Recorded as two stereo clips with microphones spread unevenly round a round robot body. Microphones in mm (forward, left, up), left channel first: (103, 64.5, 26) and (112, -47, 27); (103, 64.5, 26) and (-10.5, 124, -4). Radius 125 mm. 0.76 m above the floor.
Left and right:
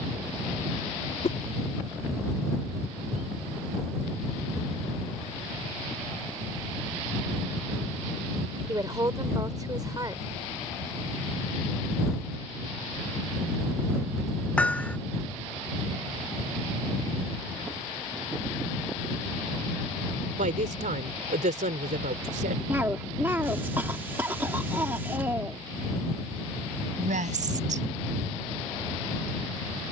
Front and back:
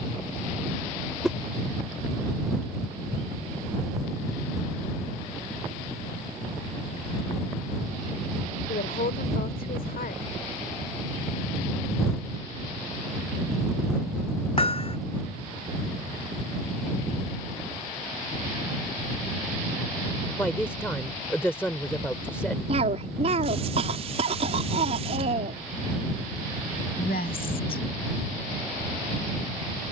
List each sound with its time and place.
1.2 s a whoosh: 65° left
8.7 s a woman speaking: 30° right
14.6 s hammering: 15° left
20.4 s a woman speaking: 110° right
22.7 s a cough: 165° right
27.0 s a woman speaking: 85° right